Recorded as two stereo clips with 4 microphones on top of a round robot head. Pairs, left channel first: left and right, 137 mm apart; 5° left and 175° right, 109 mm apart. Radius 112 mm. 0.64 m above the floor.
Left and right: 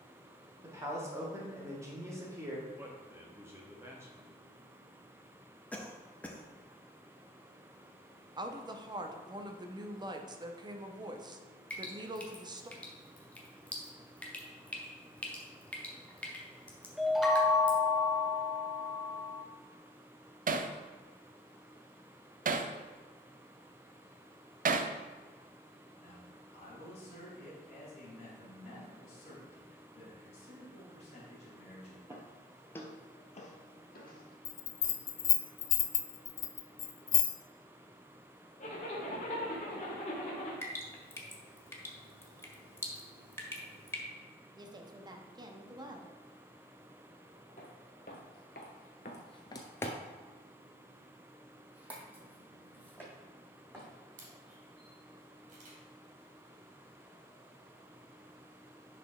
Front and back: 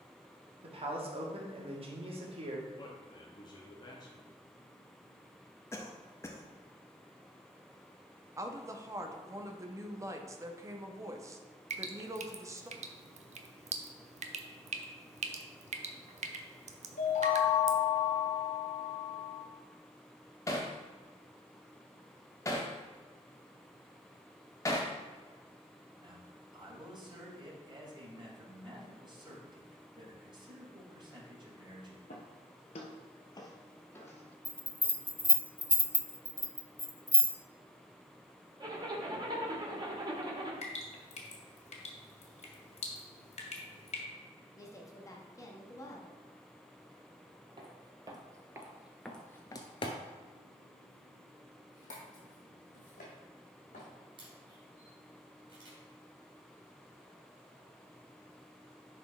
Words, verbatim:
The palace opened, and the genius appeared. What then was in the basket? Out of the heart of one of the new lights there came a voice, the needle to the star.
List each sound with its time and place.
0.6 s a man speaking: 160° right, 1.8 m
2.8 s a man speaking: 25° right, 1.2 m
5.7 s a cough: 25° left, 0.9 m
8.4 s a woman speaking: 130° right, 0.9 m
11.7 s dripping: 170° left, 0.8 m
17.0 s a chime: straight ahead, 0.7 m
20.5 s hammering: 60° right, 0.6 m
26.0 s a man speaking: 135° left, 3 m
32.1 s footsteps: 20° right, 1.3 m; by 34.4 s 85° left, 1.9 m
34.5 s a bell: 80° left, 0.7 m
38.6 s a zipper: 135° left, 2 m
40.6 s dripping: 15° left, 1.6 m
44.6 s a woman speaking: 45° right, 1.0 m
47.6 s footsteps: 140° left, 1.4 m; by 53.9 s 15° right, 3.5 m
54.2 s a camera shutter: 125° right, 2 m